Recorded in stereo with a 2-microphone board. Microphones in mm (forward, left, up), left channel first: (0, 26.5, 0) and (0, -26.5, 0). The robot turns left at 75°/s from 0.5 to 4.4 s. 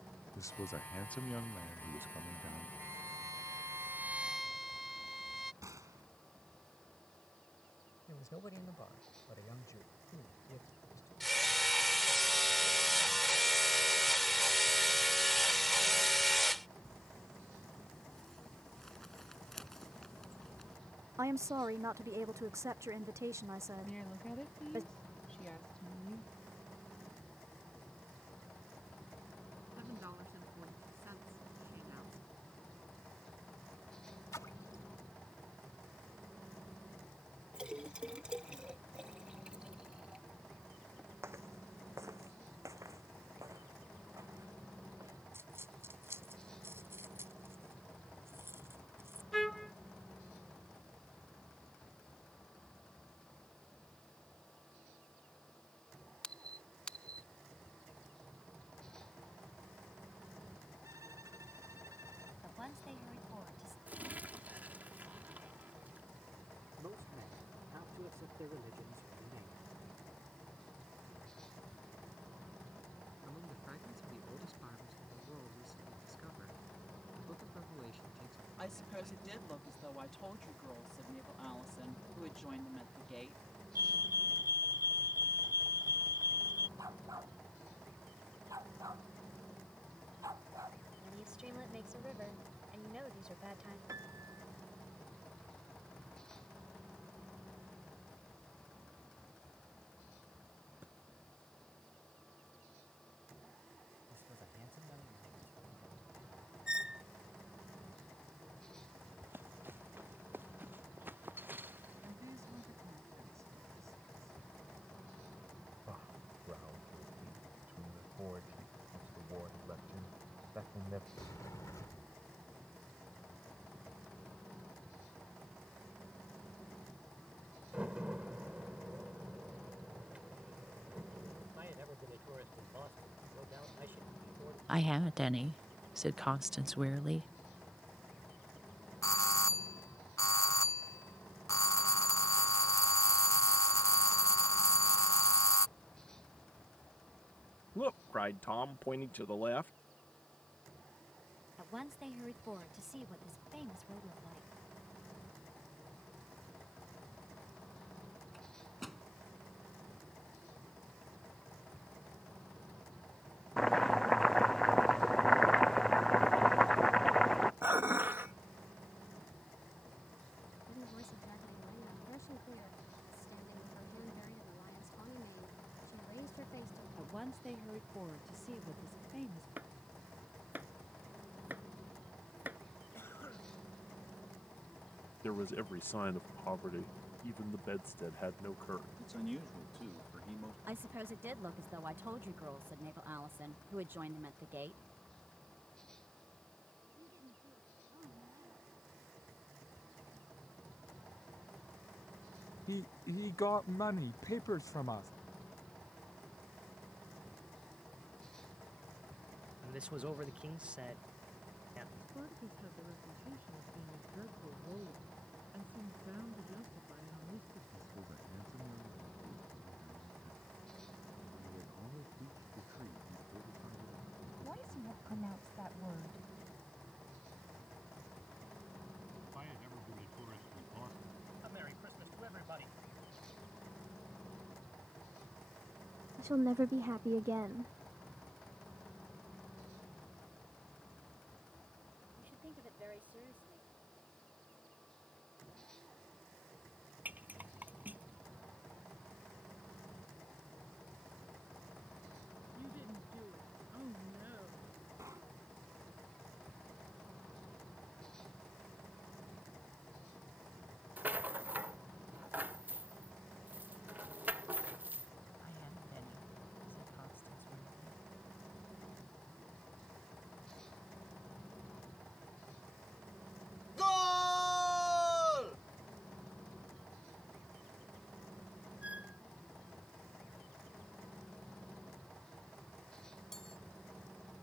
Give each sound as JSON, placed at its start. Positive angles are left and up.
{"t": 0.3, "sound": "a man speaking", "azimuth_deg": 70}
{"t": 2.8, "sound": "a violin", "azimuth_deg": -55}
{"t": 5.6, "sound": "a gunshot", "side_deg": -70}
{"t": 8.1, "sound": "a man speaking", "side_deg": 80}
{"t": 11.2, "sound": "hammering", "side_deg": 5}
{"t": 16.8, "sound": "crumpling", "side_deg": 5}
{"t": 21.2, "sound": "a woman speaking", "side_deg": -60}
{"t": 23.8, "sound": "a woman speaking", "side_deg": 15}
{"t": 29.8, "sound": "a woman speaking", "side_deg": -45}
{"t": 34.3, "sound": "a splash", "side_deg": 80}
{"t": 37.5, "sound": "a splash", "side_deg": -20}
{"t": 41.2, "sound": "footsteps", "side_deg": -55}
{"t": 45.3, "sound": "a dropped coin", "side_deg": -45}
{"t": 49.3, "sound": "a trumpet", "side_deg": 5}
{"t": 56.2, "sound": "a squeak", "side_deg": 20}
{"t": 60.8, "sound": "a violin", "side_deg": -65}
{"t": 62.4, "sound": "a woman speaking", "side_deg": -5}
{"t": 63.9, "sound": "crumpling", "side_deg": -30}
{"t": 66.8, "sound": "a man speaking", "side_deg": -65}
{"t": 73.2, "sound": "a man speaking", "side_deg": 0}
{"t": 78.6, "sound": "a woman speaking", "side_deg": 10}
{"t": 83.8, "sound": "a fire alarm", "side_deg": -55}
{"t": 86.8, "sound": "a dog barking", "side_deg": -85}
{"t": 91.0, "sound": "a woman speaking", "side_deg": -15}
{"t": 93.9, "sound": "a piano", "side_deg": -75}
{"t": 100.8, "sound": "a thud", "side_deg": -35}
{"t": 104.1, "sound": "a man speaking", "side_deg": -40}
{"t": 106.7, "sound": "a squeak", "side_deg": -15}
{"t": 109.2, "sound": "running footsteps", "side_deg": -40}
{"t": 112.0, "sound": "a woman speaking", "side_deg": -60}
{"t": 115.9, "sound": "a man speaking", "side_deg": -25}
{"t": 121.2, "sound": "a sliding door", "side_deg": 75}
{"t": 127.7, "sound": "a door slam", "side_deg": -20}
{"t": 131.6, "sound": "a man speaking", "side_deg": -40}
{"t": 134.7, "sound": "a woman speaking", "side_deg": -5}
{"t": 139.0, "sound": "a doorbell", "side_deg": 70}
{"t": 147.8, "sound": "a man speaking", "side_deg": 35}
{"t": 151.6, "sound": "a woman speaking", "side_deg": -5}
{"t": 158.3, "sound": "a microwave", "side_deg": 0}
{"t": 163.6, "sound": "chopping", "side_deg": 5}
{"t": 167.6, "sound": "dishes clattering", "side_deg": -45}
{"t": 170.7, "sound": "a woman speaking", "side_deg": 75}
{"t": 177.0, "sound": "a woman speaking", "side_deg": 0}
{"t": 179.6, "sound": "chopping", "side_deg": -35}
{"t": 182.9, "sound": "a cough", "side_deg": 45}
{"t": 185.2, "sound": "a man speaking", "side_deg": 45}
{"t": 189.0, "sound": "a man speaking", "side_deg": 5}
{"t": 190.7, "sound": "a woman speaking", "side_deg": -40}
{"t": 197.0, "sound": "a woman speaking", "side_deg": -80}
{"t": 202.7, "sound": "a man speaking", "side_deg": 85}
{"t": 209.6, "sound": "a man speaking", "side_deg": -20}
{"t": 211.9, "sound": "a woman speaking", "side_deg": -35}
{"t": 217.7, "sound": "a man speaking", "side_deg": -70}
{"t": 224.4, "sound": "a woman speaking", "side_deg": 10}
{"t": 229.3, "sound": "a man speaking", "side_deg": -20}
{"t": 231.4, "sound": "a man speaking", "side_deg": -50}
{"t": 236.2, "sound": "a woman speaking", "side_deg": -55}
{"t": 242.2, "sound": "a woman speaking", "side_deg": -35}
{"t": 247.1, "sound": "a rattle", "side_deg": -30}
{"t": 252.6, "sound": "a woman speaking", "side_deg": -35}
{"t": 255.0, "sound": "knocking", "side_deg": -60}
{"t": 261.0, "sound": "a rattle", "side_deg": -35}
{"t": 265.4, "sound": "a woman speaking", "side_deg": 40}
{"t": 273.8, "sound": "a shout", "side_deg": 0}
{"t": 278.8, "sound": "a squeak", "side_deg": -25}
{"t": 283.3, "sound": "a chime", "side_deg": 10}